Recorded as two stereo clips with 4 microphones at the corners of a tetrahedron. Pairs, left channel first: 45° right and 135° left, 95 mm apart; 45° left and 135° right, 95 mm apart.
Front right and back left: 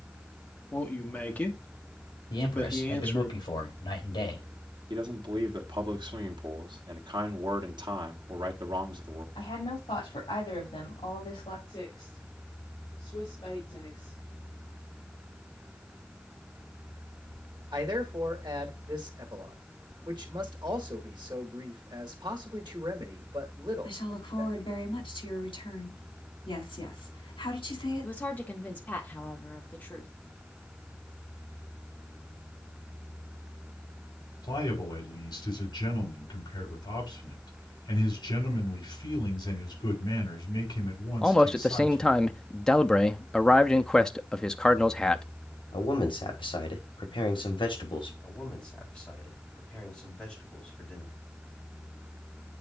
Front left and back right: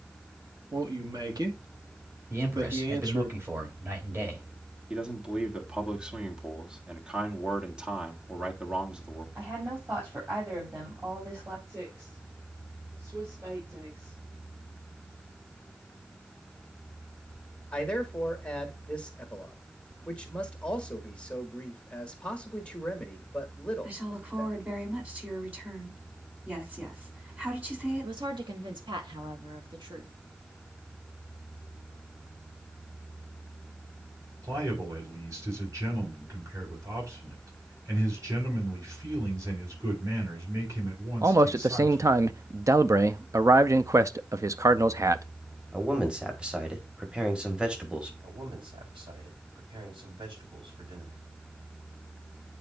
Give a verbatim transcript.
Won't you make it? The Empress the I've been looking for, night and day. He doesn't believe that public swimming pools and a kind word in time will right the wrongs of the world. I had no thoughts for either of them all this life. Six. Swiss spade six. I therefore add this epilogue, which must also be so brief as possibly to remedy but little. I shall look forward very much to your return. Yes, yes. How did you say it? It was hard to convince Pat, however, of the truth. Pliable, at least, is a gentleman compared with Obstinate, and his gentlemanly feelings and his good manners make him at once... Almost at the same time, Dalbray arrived in quest of his cardinal's hat. A woman sat beside it, preparing some vegetables. A woman sat beside it, preparing some vegetables for dinner.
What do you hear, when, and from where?
0.7 s a man speaking: 115° right, 1.4 m
2.3 s a man speaking: 75° right, 3 m
4.9 s a man speaking: 145° left, 1.5 m
9.3 s a woman speaking: 75° right, 5.5 m
11.7 s a woman speaking: 85° right, 4 m
17.7 s a man speaking: 120° left, 1.6 m
23.8 s a woman speaking: 65° right, 3 m
28.0 s a woman speaking: 115° right, 1.8 m
34.4 s a man speaking: 85° right, 4 m
41.2 s a man speaking: 125° right, 0.5 m
45.7 s a man speaking: 55° right, 1.5 m
48.2 s a man speaking: 120° right, 4 m